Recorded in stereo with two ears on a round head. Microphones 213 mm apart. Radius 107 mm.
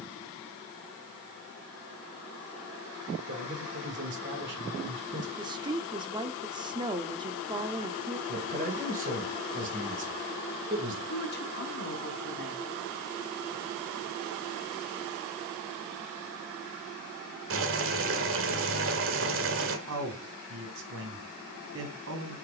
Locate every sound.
3.3 s a man speaking: 50° right (ahead or behind), 1.9 m
5.4 s a woman speaking: 20° right (ahead or behind), 0.7 m
8.3 s a man speaking: 35° right (ahead or behind), 2.5 m
11.1 s a woman speaking: 45° left (ahead or behind), 3.5 m
17.5 s boiling: 60° right (ahead or behind), 1.6 m
19.9 s a man speaking: 60° right (ahead or behind), 3.5 m